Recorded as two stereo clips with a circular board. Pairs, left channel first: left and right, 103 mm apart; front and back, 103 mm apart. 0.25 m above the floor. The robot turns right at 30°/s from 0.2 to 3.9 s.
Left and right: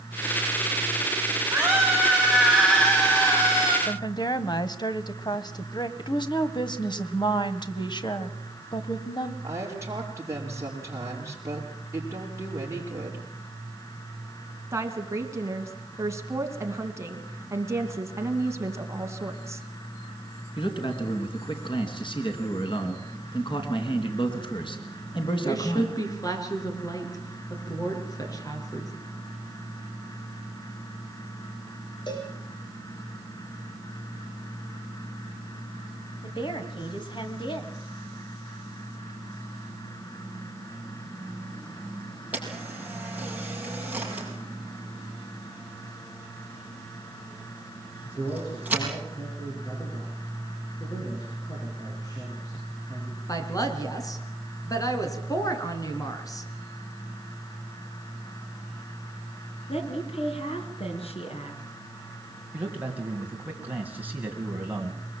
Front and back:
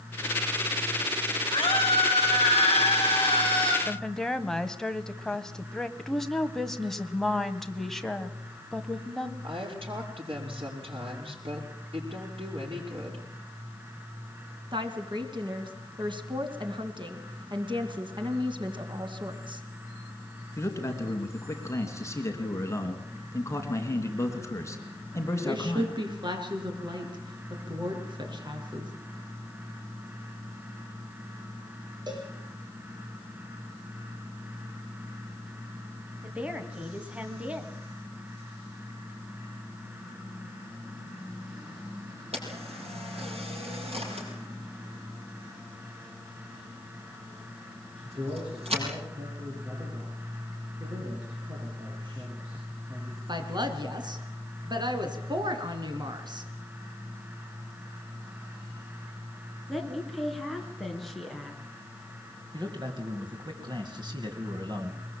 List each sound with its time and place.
1.5 s a scream: 25° right, 10 m; by 3.8 s 45° left, 10 m
3.9 s a woman speaking: 80° left, 1.2 m; by 5.9 s 85° left, 1.2 m
6.0 s a woman speaking: 85° left, 1.6 m
9.4 s a woman speaking: 155° right, 5.5 m
14.7 s a woman speaking: 150° right, 2.5 m
20.6 s a man speaking: 60° left, 2.5 m
25.4 s a woman speaking: 140° left, 4.5 m
32.1 s a cowbell: 135° left, 5 m
36.2 s a woman speaking: 105° left, 2.5 m
42.3 s a camera shutter: 165° right, 6 m
48.0 s a man speaking: 140° left, 7 m
53.3 s a woman speaking: 140° left, 3 m
59.7 s a woman speaking: 90° left, 3.5 m
62.5 s a man speaking: 160° right, 2.5 m